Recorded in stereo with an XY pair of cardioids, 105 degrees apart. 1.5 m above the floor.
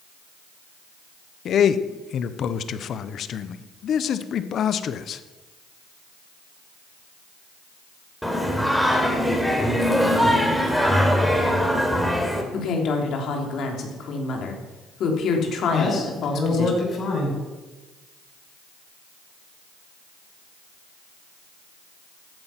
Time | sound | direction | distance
1.4 | a man speaking | 60° left | 1.0 m
8.2 | singing | straight ahead | 3 m
12.5 | a woman speaking | 65° left | 3.5 m
15.7 | a man speaking | 40° left | 7.5 m